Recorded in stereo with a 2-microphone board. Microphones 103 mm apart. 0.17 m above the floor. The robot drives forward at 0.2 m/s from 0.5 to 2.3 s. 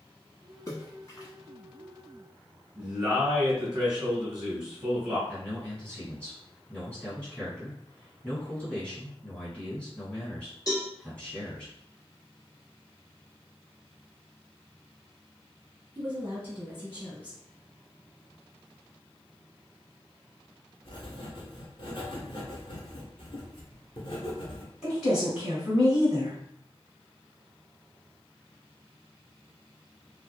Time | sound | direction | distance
0.7 | a splash | 35° left (ahead or behind) | 0.8 m
2.8 | a man speaking | 10° right (ahead or behind) | 1.5 m
5.3 | a man speaking | 10° left (ahead or behind) | 1.5 m
10.7 | a cowbell | 35° left (ahead or behind) | 1.0 m
15.9 | a woman speaking | 15° right (ahead or behind) | 1.6 m
20.9 | writing | 55° left (ahead or behind) | 1.0 m
24.8 | a woman speaking | 10° right (ahead or behind) | 1.2 m